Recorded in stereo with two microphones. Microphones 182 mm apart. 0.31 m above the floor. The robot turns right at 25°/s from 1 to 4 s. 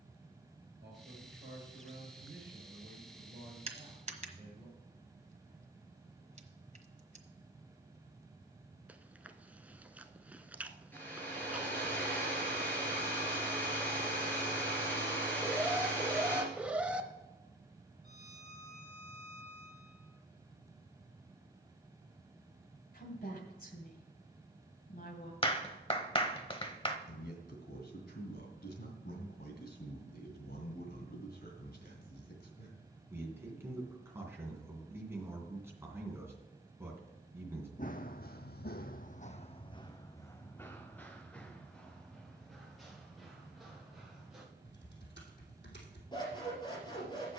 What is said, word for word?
Also charged around a commission on the wages of large cap and red roll. Come back to me, my wife. And yet the course of true love does not run quite as smoothly as one would under the circumstances expect. We had taken the precaution of leaving our roots behind us, but even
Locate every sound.
0.8 s a man speaking: 100° right, 4.5 m; by 4.7 s 25° right, 4.5 m
3.7 s crushing: 35° right (ahead or behind), 1.3 m; by 7.2 s 40° right (ahead or behind), 1.3 m
8.9 s chewing: 10° right (ahead or behind), 0.6 m
10.9 s a hair dryer: 10° left (ahead or behind), 4 m
15.4 s an alarm: 5° right (ahead or behind), 0.8 m
18.0 s a violin: 60° right (ahead or behind), 2 m
22.9 s a woman speaking: 55° left (ahead or behind), 2 m
25.4 s a clap: 30° left (ahead or behind), 0.9 m
27.1 s a man speaking: 60° left (ahead or behind), 2.5 m
33.1 s a man speaking: 15° right (ahead or behind), 2.5 m
37.8 s running footsteps: 50° left (ahead or behind), 0.8 m; by 44.5 s 5° right (ahead or behind), 3.5 m
44.6 s typing on a keyboard: 70° left (ahead or behind), 2.5 m
46.1 s scissors: 25° left (ahead or behind), 4 m